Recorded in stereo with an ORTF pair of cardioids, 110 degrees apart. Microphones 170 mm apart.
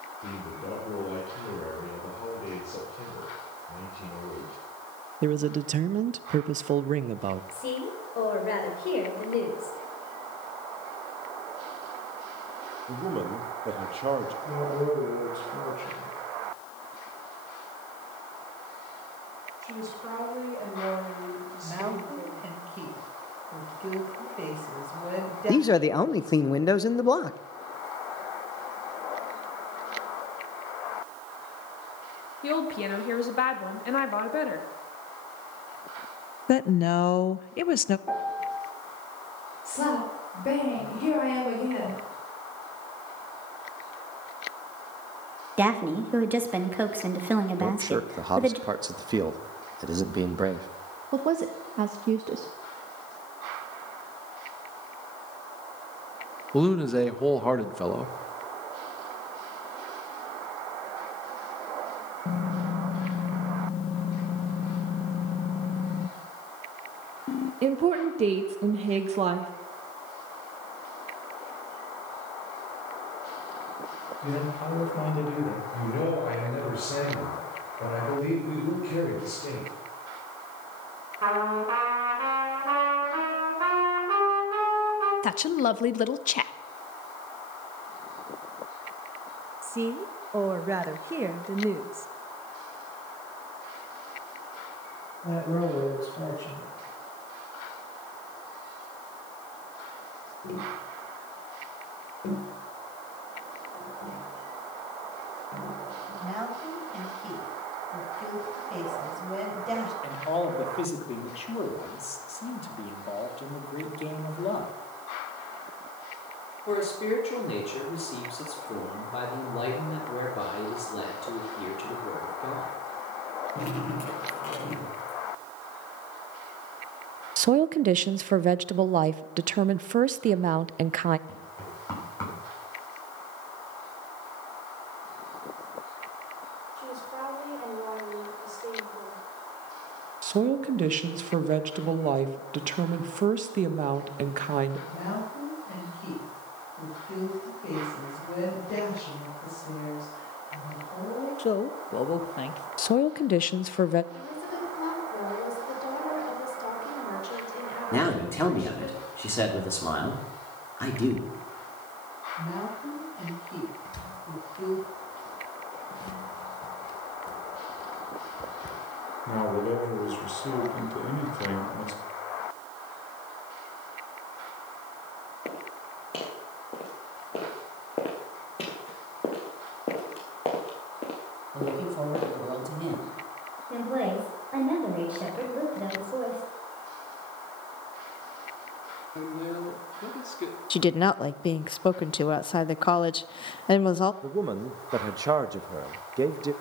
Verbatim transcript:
The inaugural itinerary on the holiday in September nineteen oh eight. There was a determined, purposeful ring about. See, or rather hear, the news. The woman that had charge. She was proudly and royally Malcolm and Keith, with guilty faces, went down. These are the only clean windows in the block. The old piano here was a bad one, and I bought a better. But no, it was no... Slap, bang, here I am again. Daphne, who had just been coaxed into filling a Don't basket... Don't shirk the hottest a... parts of the field. It isn't being brave. What was it? Asked Eustace. Balloon is a wholehearted fellow. Important dates in Haig's life. Then how are we going to do that? You know I have never sang them, but I believe we will carry the state. Such a lovely little chap. See, or rather hear, the news. That railroad's fortunate. Malcolm and Keith, with guilty faces, went down. And all of the physically mature ones seemed to be involved in the great game of love. For a spiritual nature receives its form by the enlightenment whereby it is led to adhere to the Word of God. Soil conditions for vegetable life determine first the amount and kind. She was proudly and royally disdainful. Soil conditions for vegetable life determine first the amount and kind. Malcolm and Keith, with guilty faces, went dashing up the stairs. And the whole so, well, well, thank you. Soil conditions for vet. Now you tell me of it, she said with a smile. I do. Malcolm and Keith, with guilty. Now whatever is received into anything must. I'm looking forward to the world to him. In place, another great shepherd lifted up his voice. She did not like being spoken to outside the college, and was all. The woman that had charge of her gave dip.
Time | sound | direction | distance
0.2 | a man speaking | 40° left | 5.5 m
5.2 | a man speaking | 50° right | 0.6 m
7.5 | a woman speaking | 60° left | 5 m
12.9 | a man speaking | 35° right | 2 m
14.4 | a man speaking | 55° left | 9 m
19.6 | a woman speaking | 20° right | 5.5 m
21.6 | a woman speaking | 10° right | 6.5 m
25.5 | a man speaking | 25° left | 0.7 m
32.4 | a woman speaking | 65° left | 2.5 m
36.5 | a woman speaking | 60° left | 0.6 m
38.1 | a piano | 5° left | 2.5 m
39.6 | a woman speaking | 65° left | 4 m
45.6 | a woman speaking | 10° right | 2 m
47.6 | a man speaking | 25° right | 1.2 m
51.1 | a woman speaking | 45° right | 1.2 m
56.5 | a man speaking | straight ahead | 1.3 m
62.2 | typing on a keyboard | 40° left | 1.1 m
67.6 | a woman speaking | 40° right | 1.5 m
74.2 | a man speaking | 45° left | 5.5 m
75.7 | a man speaking | 65° left | 6 m
81.2 | a trumpet | 25° right | 7 m
85.2 | a woman speaking | 50° left | 0.9 m
89.6 | a woman speaking | 15° right | 1.5 m
95.2 | a man speaking | 30° left | 9.5 m
100.4 | tapping | 65° left | 4.5 m
106.2 | a woman speaking | straight ahead | 9 m
110.0 | a man speaking | 35° left | 3.5 m
116.7 | a man speaking | 35° left | 4 m
123.5 | dripping | 45° left | 9 m
127.4 | a woman speaking | 55° right | 0.7 m
131.3 | knocking | 20° left | 7.5 m
136.8 | a woman speaking | 25° right | 5.5 m
140.2 | a woman speaking | 50° right | 1.7 m
144.9 | a woman speaking | 70° left | 6.5 m
151.4 | a man speaking | 40° left | 1.2 m
152.8 | a woman speaking | 55° left | 0.8 m
154.1 | a woman speaking | 65° left | 5 m
157.9 | a man speaking | 15° left | 3.5 m
162.4 | a woman speaking | 30° left | 9.5 m
163.8 | a squeak | 25° left | 1.9 m
169.3 | a man speaking | 45° left | 3.5 m
175.4 | footsteps | 35° left | 4.5 m
181.5 | a woman speaking | 25° right | 7 m
183.7 | a woman speaking | 10° right | 5 m
189.2 | a woman speaking | 45° left | 3 m
190.7 | a woman speaking | 30° left | 0.6 m
194.2 | a man speaking | 20° right | 1.1 m